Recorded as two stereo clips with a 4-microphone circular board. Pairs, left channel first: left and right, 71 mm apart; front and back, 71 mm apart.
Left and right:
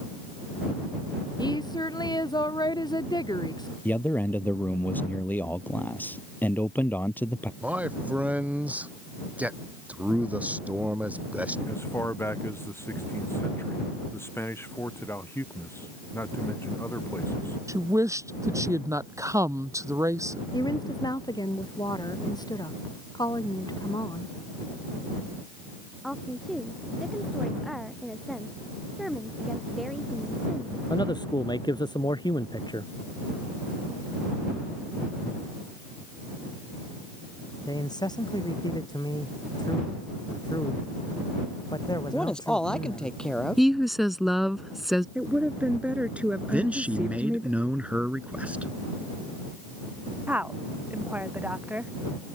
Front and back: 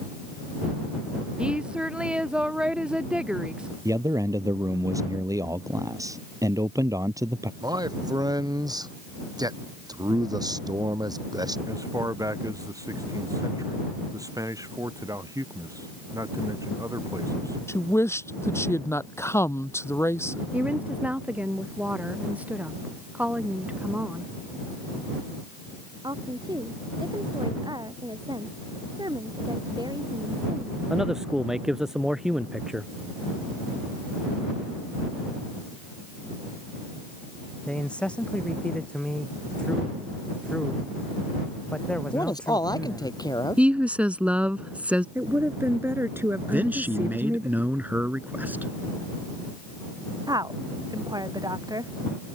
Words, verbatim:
He certainly is all right as a digger. The other end of the room was nearly all glass, and opened onto the... My friends, get through the storm as best. As far back as the sixteenth century, the Spanish forts at Alhucemas, not to mention other places. She wished that she had not come to the races. He rinsed his mouth again with water and stood up, calling me to come on. Often, too, different stories are, in a sense, sermons against very human things. Another schoolmate gives us a more human picture. They incessantly repeated to me, truth, truth, but there was no truth. That is all I can take care of. He who says love says it would have been better to have. Then she made known her request. How? Inquired the doctor.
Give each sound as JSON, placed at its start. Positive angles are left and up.
{"t": 1.4, "sound": "a woman speaking", "azimuth_deg": 105}
{"t": 3.9, "sound": "a man speaking", "azimuth_deg": 150}
{"t": 7.6, "sound": "a man speaking", "azimuth_deg": -160}
{"t": 11.7, "sound": "a man speaking", "azimuth_deg": 145}
{"t": 17.7, "sound": "a woman speaking", "azimuth_deg": -50}
{"t": 20.5, "sound": "a woman speaking", "azimuth_deg": 110}
{"t": 26.0, "sound": "a woman speaking", "azimuth_deg": 175}
{"t": 30.9, "sound": "a man speaking", "azimuth_deg": 95}
{"t": 37.7, "sound": "a man speaking", "azimuth_deg": 75}
{"t": 42.1, "sound": "a man speaking", "azimuth_deg": 10}
{"t": 43.6, "sound": "a woman speaking", "azimuth_deg": -175}
{"t": 45.1, "sound": "a woman speaking", "azimuth_deg": -155}
{"t": 46.5, "sound": "a man speaking", "azimuth_deg": -145}
{"t": 50.3, "sound": "a woman speaking", "azimuth_deg": -160}